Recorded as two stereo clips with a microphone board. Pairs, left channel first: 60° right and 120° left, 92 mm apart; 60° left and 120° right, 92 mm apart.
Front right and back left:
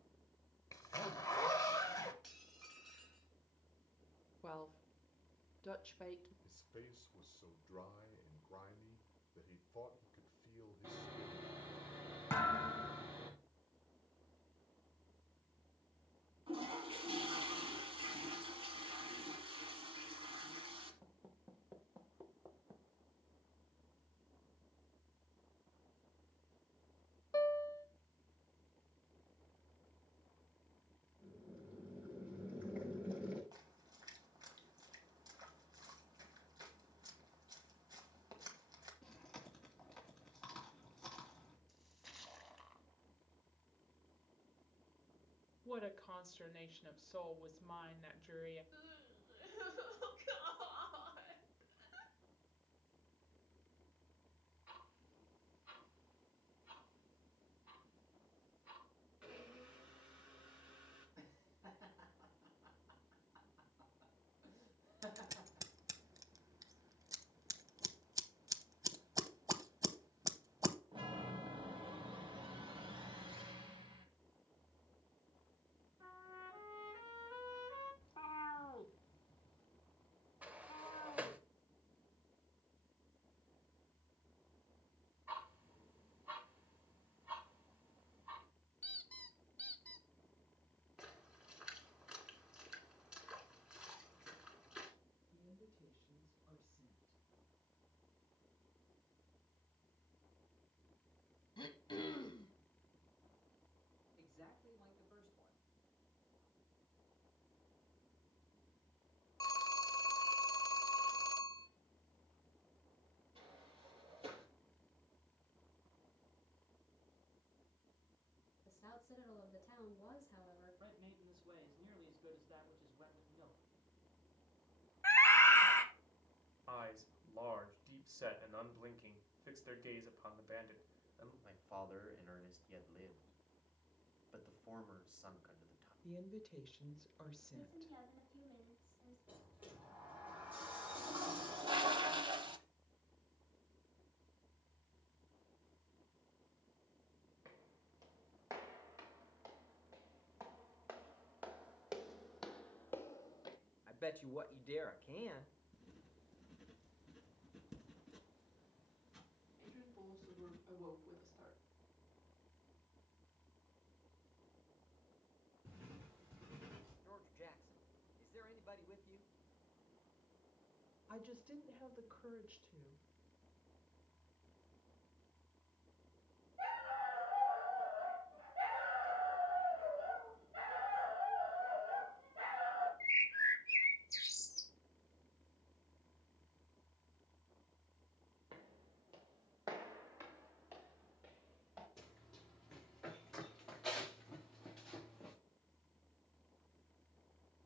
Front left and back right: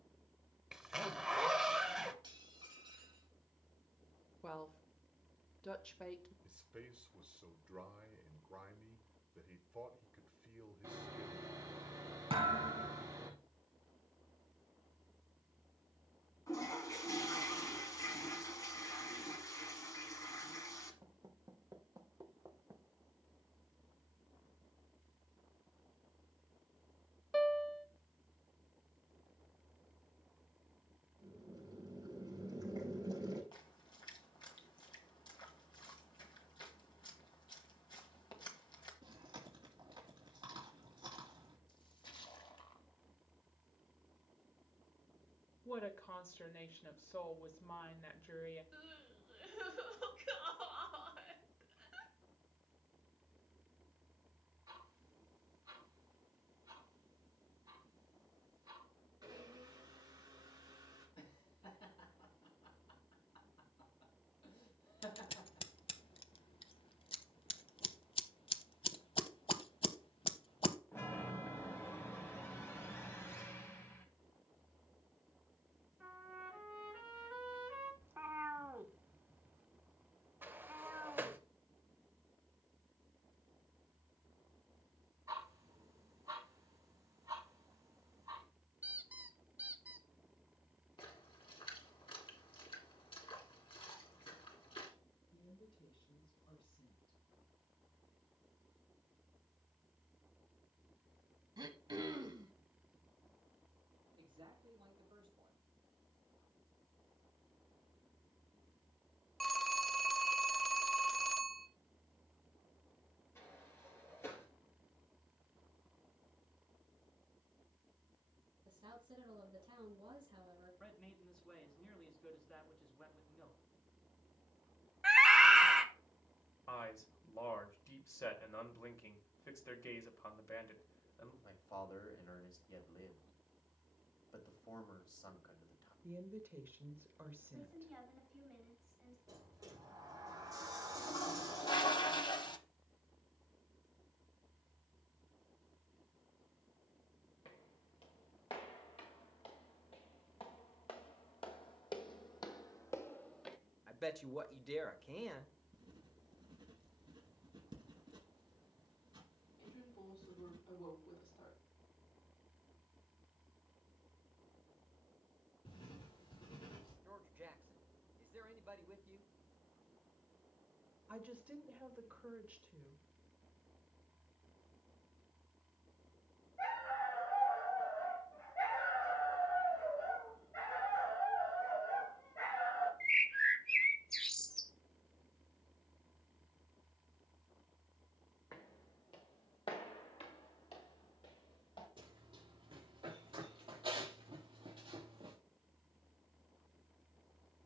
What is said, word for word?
twelve. Dutch bait. His face was so dry and grimy that he thought he could feel his What a consternation of soul was mine that dreary. Oh, God. Invitations are sent. Exactly like the first one. The stout citadel of the town was, however, bread made in this way is nearly as good as that which is wet with milk. Eyes, large, deep-set, and unblinking, fixed their gaze upon the bandit. And my father and Ernest yet lived, but the former sunk under the tide. The invitations are sent. It's in the oven a few minutes and... I bet you what you dare I can. Adrian Bolsover awoke with a start. George Jackson, is there anybody with you? I just didn't have the courage to.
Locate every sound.
0.7 s a zipper: 40° right, 1.2 m
2.2 s dishes clattering: 150° right, 3 m
4.4 s a woman speaking: 5° right, 0.8 m
6.4 s a man speaking: 50° right, 1.0 m
10.8 s sawing: straight behind, 5 m
12.3 s a thud: 125° right, 4 m
16.5 s a toilet flushing: 110° left, 1.2 m
21.0 s footsteps: 170° right, 2 m; by 22.9 s straight behind, 1.3 m
27.3 s a piano: 30° right, 0.6 m
31.2 s boiling: 165° right, 6 m
33.5 s a splash: 80° left, 1.5 m
39.0 s chewing: 145° right, 2.5 m
41.7 s a splash: 30° left, 0.9 m
45.6 s a woman speaking: 25° left, 1.2 m
48.7 s crying: 160° left, 1.9 m
54.7 s ticking: 170° right, 6 m
59.2 s a blender: 160° right, 4.5 m
61.2 s laughter: 70° left, 3 m
65.0 s scissors: 70° left, 0.6 m
70.9 s a chime: 120° left, 1.6 m
76.0 s a trumpet: 165° left, 3.5 m
78.0 s a cat meowing: 55° right, 0.8 m
80.4 s a sliding door: 175° right, 0.8 m
85.3 s ticking: 175° right, 6.5 m
88.8 s a squeak: 95° right, 0.6 m
91.0 s a splash: 40° left, 2 m
95.3 s a woman speaking: 60° left, 7.5 m
101.6 s throat clearing: 90° right, 1.4 m
104.2 s a man speaking: 150° right, 4 m
109.4 s a phone ringing: 25° right, 0.6 m
113.3 s a sliding door: 125° left, 3.5 m
118.7 s a woman speaking: 110° right, 2.5 m
120.8 s a man speaking: 140° left, 3 m
125.0 s a scream: 45° right, 1.1 m
126.7 s a man speaking: 95° left, 1.6 m
131.4 s a man speaking: 45° left, 1.7 m
136.0 s a woman speaking: 140° right, 1.0 m
137.5 s a woman speaking: 155° left, 4.5 m
139.3 s a sliding door: 170° right, 3 m
140.9 s a toilet flushing: 95° left, 0.6 m
147.4 s footsteps: 70° left, 3 m; by 153.6 s 25° right, 0.7 m
153.9 s a man speaking: 25° right, 0.9 m
155.7 s writing: 155° right, 1.8 m
159.6 s a woman speaking: 65° left, 7 m
165.7 s writing: 55° left, 7.5 m
167.0 s a man speaking: 80° right, 0.9 m
171.1 s a woman speaking: straight behind, 1.4 m
176.6 s a dog barking: 120° left, 2.5 m
183.0 s a bird: 20° right, 0.5 m
188.5 s footsteps: 115° left, 1.8 m; by 191.9 s 45° left, 4.5 m
192.0 s running footsteps: 145° right, 4 m